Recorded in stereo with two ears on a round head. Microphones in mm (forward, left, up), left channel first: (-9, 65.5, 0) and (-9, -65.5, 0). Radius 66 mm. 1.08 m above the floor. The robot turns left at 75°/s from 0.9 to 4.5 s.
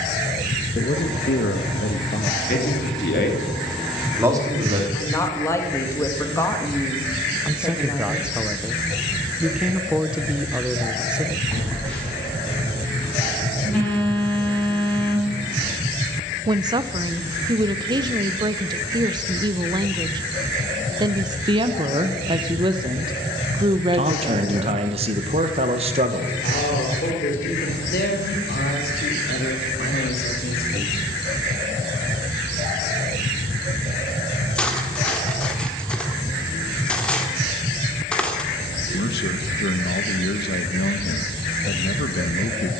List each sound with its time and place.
0.8 s a man speaking: 135° left, 1.0 m; by 2.4 s 25° left, 1.0 m
2.5 s a man speaking: 60° left (ahead or behind), 2.5 m; by 4.8 s 35° right (ahead or behind), 2.5 m
4.9 s a woman speaking: 20° left (ahead or behind), 2.0 m
7.5 s a man speaking: 5° right (ahead or behind), 0.6 m
11.5 s a phone buzzing: 5° left (ahead or behind), 6 m
16.5 s a woman speaking: 30° right (ahead or behind), 0.5 m
21.5 s a woman speaking: 30° right (ahead or behind), 0.8 m
23.9 s a man speaking: 40° right (ahead or behind), 1.1 m
26.4 s a man speaking: 55° left (ahead or behind), 3 m
27.9 s a man speaking: 70° left (ahead or behind), 2.5 m
34.5 s cutlery clinking: 5° left (ahead or behind), 1.4 m
38.9 s a man speaking: 70° left (ahead or behind), 1.1 m